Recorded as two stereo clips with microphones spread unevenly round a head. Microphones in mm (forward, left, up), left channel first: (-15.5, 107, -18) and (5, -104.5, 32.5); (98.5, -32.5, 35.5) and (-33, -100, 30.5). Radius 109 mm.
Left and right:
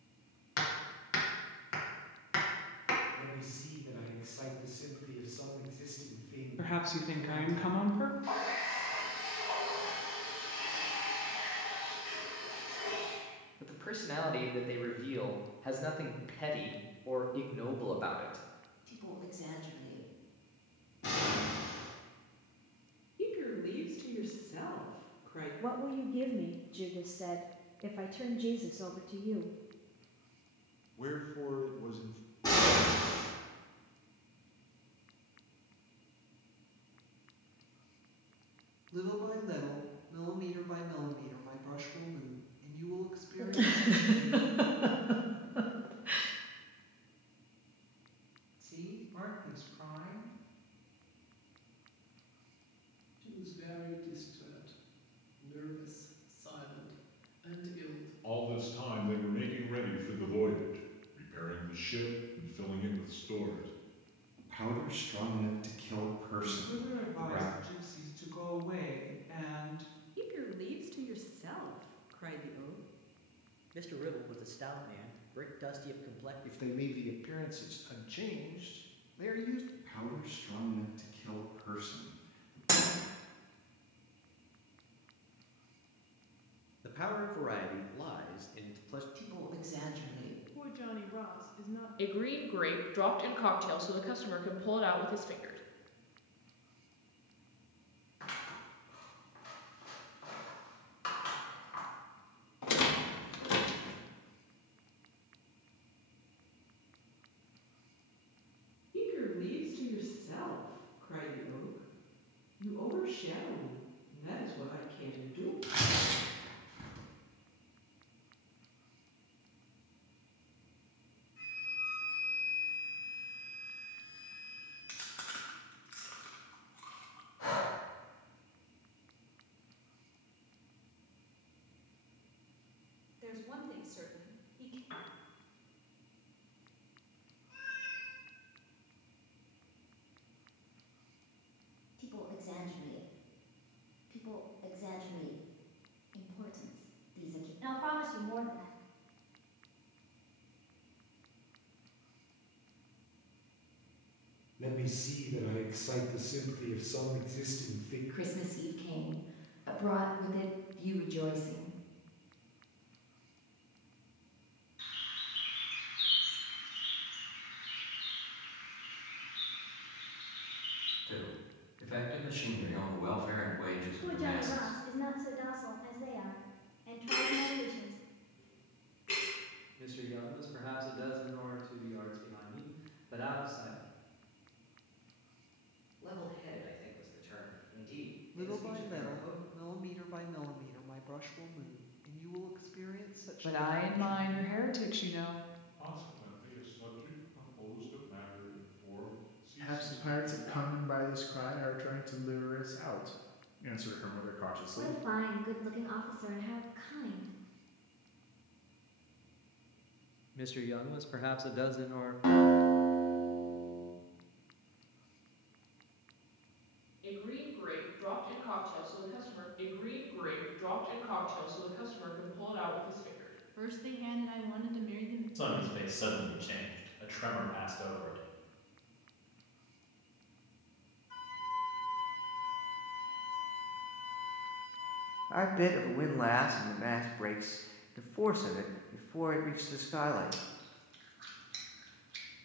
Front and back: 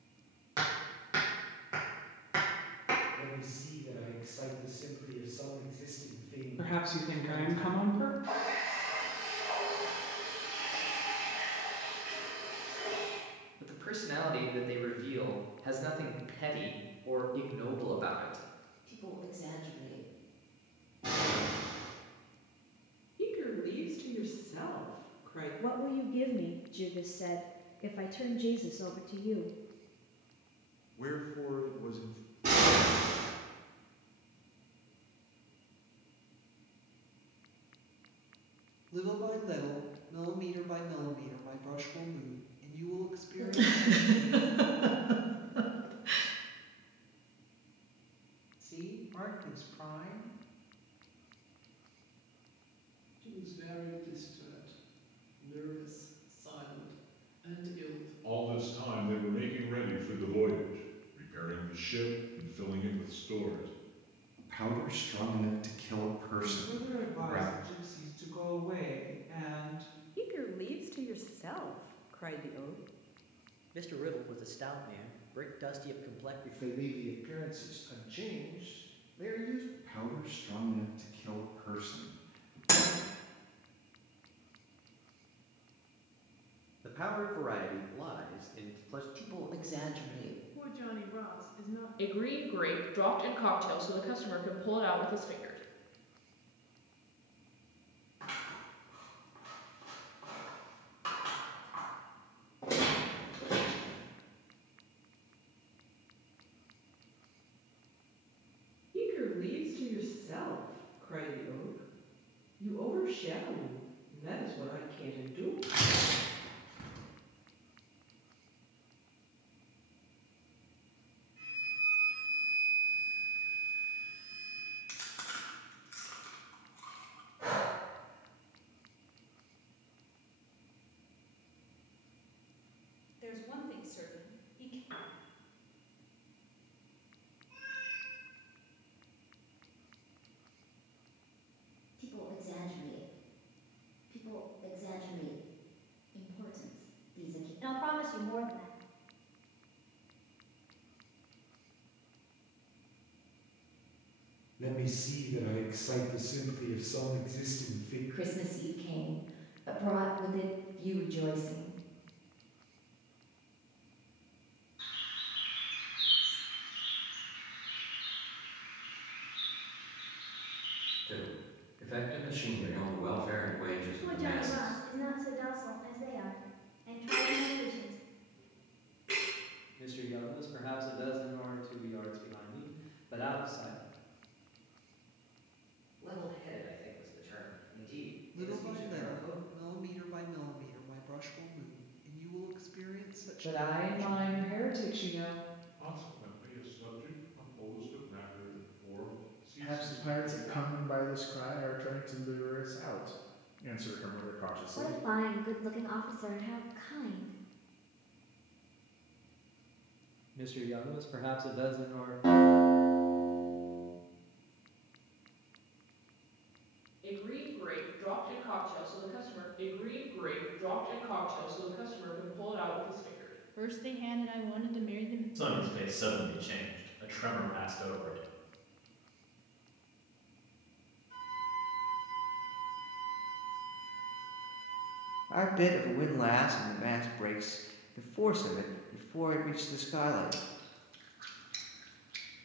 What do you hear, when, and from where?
0.6 s hammering: 130° left, 1.7 m
3.1 s a man speaking: 110° left, 3 m
6.6 s a woman speaking: 35° left, 0.8 m
8.2 s a running tap: 120° left, 2.5 m
13.6 s a man speaking: 175° right, 1.2 m
18.9 s a woman speaking: 95° left, 1.6 m
21.0 s an explosion: 140° left, 1.5 m
23.2 s a woman speaking: 40° left, 1.1 m
25.6 s a woman speaking: straight ahead, 0.6 m
31.0 s a man speaking: 25° left, 0.7 m
32.4 s an explosion: straight behind, 1.6 m
38.9 s a woman speaking: 105° right, 1.4 m
43.4 s a giggle: 165° right, 0.8 m
48.6 s a woman speaking: 45° right, 1.6 m
53.2 s a woman speaking: 145° left, 2.5 m
58.2 s a man speaking: 155° left, 1.2 m
64.4 s a man speaking: 140° right, 1.1 m
66.4 s a woman speaking: 125° left, 1.9 m
70.2 s a woman speaking: 50° right, 0.9 m
73.7 s a man speaking: 125° right, 0.7 m
76.4 s a man speaking: 115° left, 0.5 m
79.7 s a man speaking: 135° left, 3 m
82.7 s breaking glass: 30° right, 1.7 m
86.8 s a man speaking: 130° left, 0.7 m
89.2 s a woman speaking: 70° right, 1.6 m
90.5 s a woman speaking: 35° left, 0.8 m
92.0 s a woman speaking: 45° left, 0.7 m
98.2 s scissors: 145° left, 2 m
102.6 s a rattle: 105° left, 0.8 m
108.9 s a woman speaking: 130° left, 2 m
115.6 s tearing paper: 115° right, 1.9 m
121.4 s a flute: 150° left, 2.5 m
124.9 s chewing: 10° right, 1.1 m
127.4 s breathing: 130° left, 3 m
133.2 s a woman speaking: 15° right, 1.6 m
134.9 s a piano: 55° left, 1.3 m
137.5 s a cat meowing: 135° left, 2 m
142.0 s a woman speaking: 75° left, 0.9 m
147.6 s a woman speaking: 55° right, 1.7 m
154.6 s a man speaking: 30° left, 1.2 m
158.1 s a woman speaking: 140° left, 2 m
164.8 s a bird: 40° left, 1.2 m
171.1 s a man speaking: 115° left, 3 m
174.0 s a woman speaking: 160° left, 0.9 m
177.1 s cutlery clinking: 160° left, 3 m
179.8 s a man speaking: 20° right, 1.7 m
186.0 s a man speaking: 145° left, 2.5 m
188.3 s a woman speaking: 175° right, 0.7 m
193.4 s a woman speaking: 95° left, 0.6 m
195.8 s a man speaking: 160° left, 2.5 m
199.6 s a man speaking: 65° left, 0.6 m
204.8 s a woman speaking: 40° right, 1.3 m
210.3 s a man speaking: 140° left, 0.5 m
212.2 s a guitar: 100° left, 1.4 m
217.0 s a woman speaking: 105° left, 1.7 m
219.6 s a woman speaking: 115° left, 3 m
223.6 s a woman speaking: 110° right, 1.0 m
225.3 s a man speaking: 160° left, 2.5 m
231.1 s a flute: 95° left, 1.2 m
235.3 s a man speaking: 5° left, 0.6 m
240.3 s chewing: 125° right, 1.2 m